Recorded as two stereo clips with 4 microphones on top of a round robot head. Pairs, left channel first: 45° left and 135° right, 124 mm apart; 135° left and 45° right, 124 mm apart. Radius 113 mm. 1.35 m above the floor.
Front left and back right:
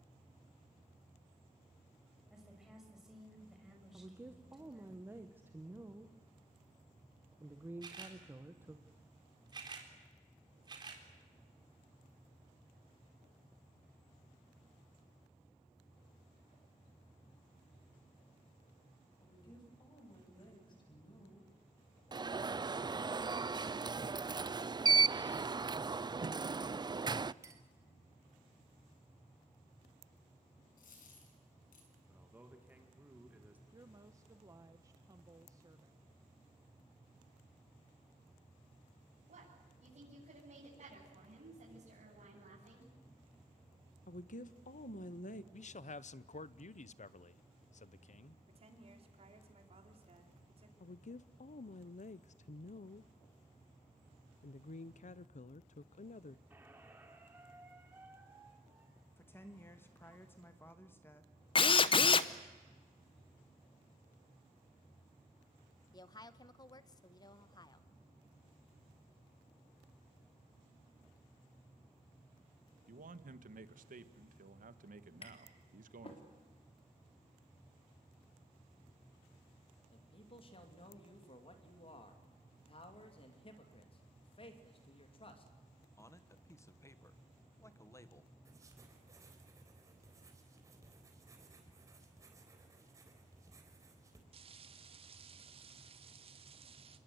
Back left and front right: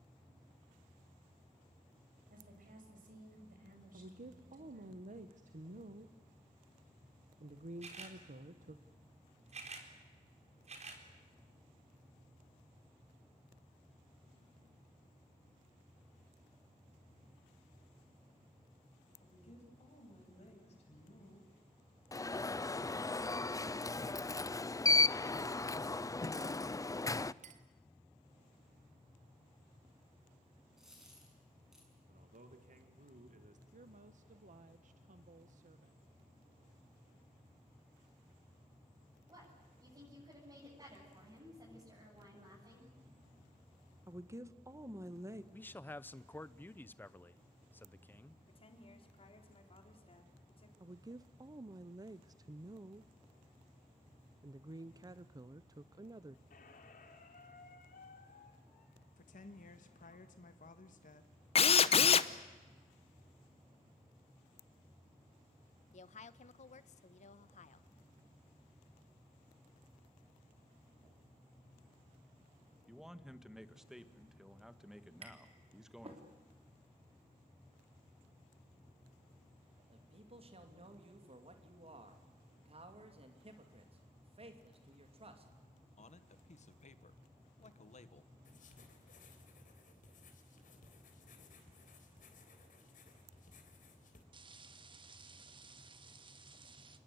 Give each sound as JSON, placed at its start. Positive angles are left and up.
{"t": 2.3, "sound": "a woman speaking", "azimuth_deg": -50, "distance_m": 6.5}
{"t": 3.9, "sound": "a woman speaking", "azimuth_deg": -65, "distance_m": 1.1}
{"t": 7.8, "sound": "a camera shutter", "azimuth_deg": -80, "distance_m": 4.0}
{"t": 19.2, "sound": "a woman speaking", "azimuth_deg": 100, "distance_m": 9.5}
{"t": 22.1, "sound": "an alarm", "azimuth_deg": -175, "distance_m": 0.6}
{"t": 27.4, "sound": "a clink", "azimuth_deg": -70, "distance_m": 1.9}
{"t": 30.8, "sound": "a dropped coin", "azimuth_deg": 45, "distance_m": 6.5}
{"t": 32.1, "sound": "a man speaking", "azimuth_deg": -60, "distance_m": 2.0}
{"t": 33.7, "sound": "a woman speaking", "azimuth_deg": -70, "distance_m": 0.8}
{"t": 39.3, "sound": "a woman speaking", "azimuth_deg": -105, "distance_m": 8.5}
{"t": 44.1, "sound": "a woman speaking", "azimuth_deg": 25, "distance_m": 1.1}
{"t": 45.5, "sound": "a man speaking", "azimuth_deg": 60, "distance_m": 0.8}
{"t": 48.5, "sound": "a woman speaking", "azimuth_deg": 180, "distance_m": 4.0}
{"t": 50.8, "sound": "a woman speaking", "azimuth_deg": 20, "distance_m": 0.5}
{"t": 56.5, "sound": "a squeak", "azimuth_deg": 150, "distance_m": 3.0}
{"t": 59.2, "sound": "a woman speaking", "azimuth_deg": 115, "distance_m": 1.4}
{"t": 61.5, "sound": "a drill", "azimuth_deg": 95, "distance_m": 0.8}
{"t": 65.9, "sound": "a woman speaking", "azimuth_deg": 105, "distance_m": 1.0}
{"t": 72.9, "sound": "a man speaking", "azimuth_deg": -130, "distance_m": 1.4}
{"t": 75.2, "sound": "tapping", "azimuth_deg": 0, "distance_m": 4.0}
{"t": 79.9, "sound": "a man speaking", "azimuth_deg": 0, "distance_m": 3.0}
{"t": 86.0, "sound": "a man speaking", "azimuth_deg": 110, "distance_m": 1.4}
{"t": 88.5, "sound": "writing", "azimuth_deg": 155, "distance_m": 3.5}
{"t": 94.3, "sound": "frying", "azimuth_deg": -95, "distance_m": 1.4}